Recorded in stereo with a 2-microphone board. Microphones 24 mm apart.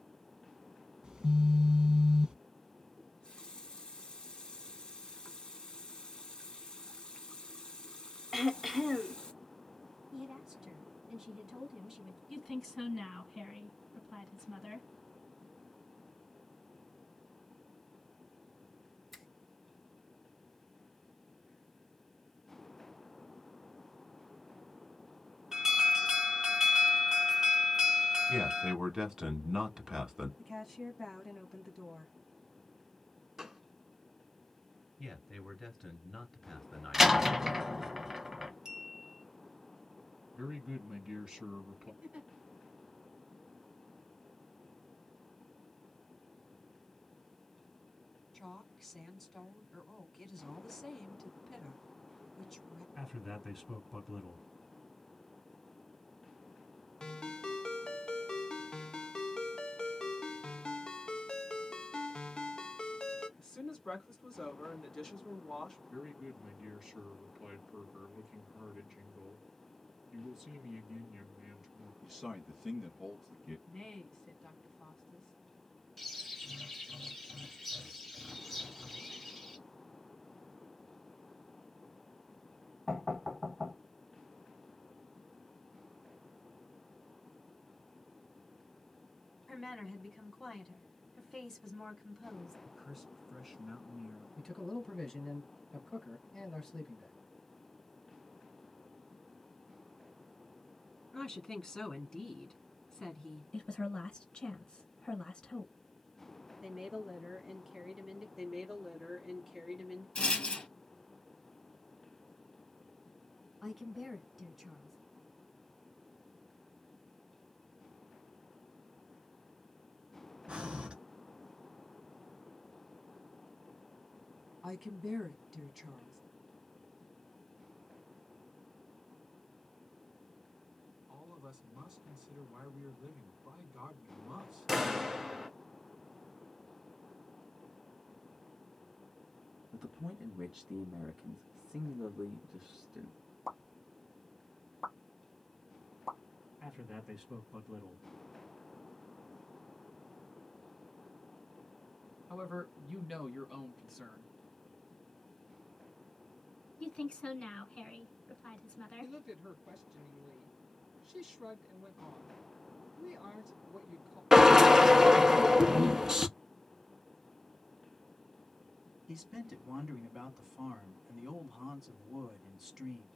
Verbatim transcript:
He had asked her, and she had told him she would... You think so now, Harry, replied his mother. Yet they were destined not to pass them. The cashier bowed and opened the door. Yet they were destined not to pass the night. Very good, my dear sir. Chalk, sandstone, or oak, it is all the same to the pitter. Which after that they spoke but little. Breakfast was over and the dishes were washed. Very good, my dear sir, replied Perker, looking hard at Jingle. You will see me again, young man, tomorrow. Beside the thing that holds the gift. Nay, said Doctor Faustus. Her manner had become quieter. Her face was more composed. Crisp, fresh mountain air. We took a little provision and a cooker and our sleeping bag. I should think so, indeed, said he. It was her last chance, her last hope. They made a litter and carried him into. They made a litter and carried him in. I can bear it, dear Charles. I can bear it, dear Charles. All of us must consider why we are living. By God, we must. At the point in which the Americans, singularly distant. After that, they spoke but little. However, you know your own concern. You think so now, Harry, replied his mother. He looked at her questioningly. She shrugged and went on. We aren't what you'd call... He spent it wandering about the farm and the old haunts of wood and streams.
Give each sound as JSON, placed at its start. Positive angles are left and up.
{"t": 1.0, "sound": "a phone buzzing", "side_deg": -40, "distance_m": 0.7}
{"t": 3.0, "sound": "a running tap", "side_deg": 40, "distance_m": 0.9}
{"t": 8.3, "sound": "throat clearing", "side_deg": -5, "distance_m": 1.0}
{"t": 10.1, "sound": "a woman speaking", "side_deg": -25, "distance_m": 1.8}
{"t": 12.3, "sound": "a woman speaking", "side_deg": -5, "distance_m": 2.0}
{"t": 19.1, "sound": "a finger snap", "side_deg": 0, "distance_m": 1.3}
{"t": 25.5, "sound": "an alarm", "side_deg": -30, "distance_m": 2.5}
{"t": 28.3, "sound": "a man speaking", "side_deg": -35, "distance_m": 1.2}
{"t": 30.4, "sound": "a woman speaking", "side_deg": -5, "distance_m": 1.1}
{"t": 33.4, "sound": "a gunshot", "side_deg": -20, "distance_m": 1.0}
{"t": 35.0, "sound": "a man speaking", "side_deg": 5, "distance_m": 1.3}
{"t": 36.9, "sound": "a door slam", "side_deg": -15, "distance_m": 0.7}
{"t": 38.6, "sound": "a clink", "side_deg": -30, "distance_m": 0.8}
{"t": 40.3, "sound": "a man speaking", "side_deg": -40, "distance_m": 2.0}
{"t": 42.0, "sound": "a giggle", "side_deg": -70, "distance_m": 1.5}
{"t": 48.3, "sound": "a woman speaking", "side_deg": 10, "distance_m": 1.4}
{"t": 53.0, "sound": "a man speaking", "side_deg": 5, "distance_m": 1.4}
{"t": 57.0, "sound": "a ringtone", "side_deg": 35, "distance_m": 0.5}
{"t": 63.4, "sound": "a woman speaking", "side_deg": 25, "distance_m": 1.5}
{"t": 65.9, "sound": "a man speaking", "side_deg": -20, "distance_m": 1.3}
{"t": 72.0, "sound": "a man speaking", "side_deg": 0, "distance_m": 1.1}
{"t": 73.7, "sound": "a woman speaking", "side_deg": 25, "distance_m": 1.3}
{"t": 76.0, "sound": "a bird", "side_deg": 10, "distance_m": 1.6}
{"t": 82.9, "sound": "knocking", "side_deg": 0, "distance_m": 1.4}
{"t": 89.5, "sound": "a woman speaking", "side_deg": 20, "distance_m": 1.3}
{"t": 92.7, "sound": "a man speaking", "side_deg": -5, "distance_m": 2.0}
{"t": 94.4, "sound": "a man speaking", "side_deg": 10, "distance_m": 1.0}
{"t": 101.1, "sound": "a woman speaking", "side_deg": 20, "distance_m": 1.5}
{"t": 103.5, "sound": "a woman speaking", "side_deg": 30, "distance_m": 1.2}
{"t": 106.6, "sound": "a woman speaking", "side_deg": -25, "distance_m": 1.1}
{"t": 108.4, "sound": "a woman speaking", "side_deg": -10, "distance_m": 1.1}
{"t": 110.2, "sound": "a rattle", "side_deg": 45, "distance_m": 1.3}
{"t": 113.6, "sound": "a woman speaking", "side_deg": -5, "distance_m": 1.8}
{"t": 120.5, "sound": "breathing", "side_deg": -50, "distance_m": 1.4}
{"t": 124.6, "sound": "a woman speaking", "side_deg": -10, "distance_m": 1.0}
{"t": 131.1, "sound": "a man speaking", "side_deg": -25, "distance_m": 1.6}
{"t": 134.7, "sound": "a clap", "side_deg": -15, "distance_m": 1.6}
{"t": 139.7, "sound": "a man speaking", "side_deg": -20, "distance_m": 1.2}
{"t": 143.5, "sound": "a pop", "side_deg": -10, "distance_m": 1.0}
{"t": 146.6, "sound": "a man speaking", "side_deg": -15, "distance_m": 1.1}
{"t": 152.3, "sound": "a man speaking", "side_deg": -5, "distance_m": 1.1}
{"t": 156.8, "sound": "a woman speaking", "side_deg": 50, "distance_m": 1.8}
{"t": 159.0, "sound": "a woman speaking", "side_deg": -25, "distance_m": 1.2}
{"t": 164.3, "sound": "a drill", "side_deg": -25, "distance_m": 0.7}
{"t": 169.1, "sound": "a man speaking", "side_deg": -20, "distance_m": 1.1}